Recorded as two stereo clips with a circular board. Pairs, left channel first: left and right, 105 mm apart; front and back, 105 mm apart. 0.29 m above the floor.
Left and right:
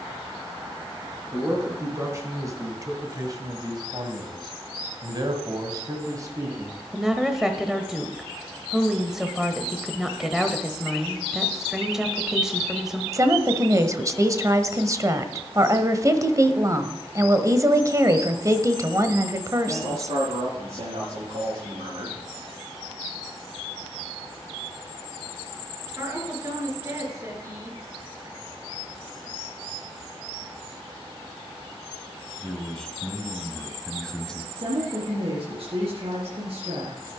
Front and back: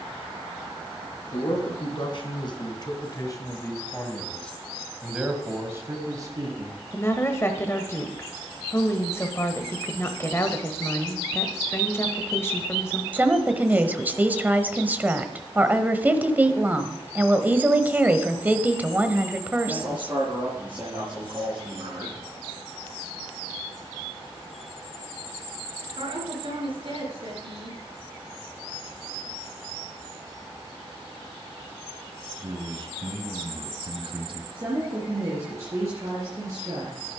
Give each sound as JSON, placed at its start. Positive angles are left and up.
{"t": 1.3, "sound": "a man speaking", "azimuth_deg": -25, "distance_m": 3.5}
{"t": 6.9, "sound": "a woman speaking", "azimuth_deg": -10, "distance_m": 1.1}
{"t": 13.1, "sound": "a woman speaking", "azimuth_deg": -120, "distance_m": 1.2}
{"t": 19.6, "sound": "a man speaking", "azimuth_deg": -110, "distance_m": 7.5}
{"t": 26.0, "sound": "a woman speaking", "azimuth_deg": -150, "distance_m": 5.0}
{"t": 32.4, "sound": "a man speaking", "azimuth_deg": 170, "distance_m": 1.5}
{"t": 34.5, "sound": "a woman speaking", "azimuth_deg": -120, "distance_m": 4.5}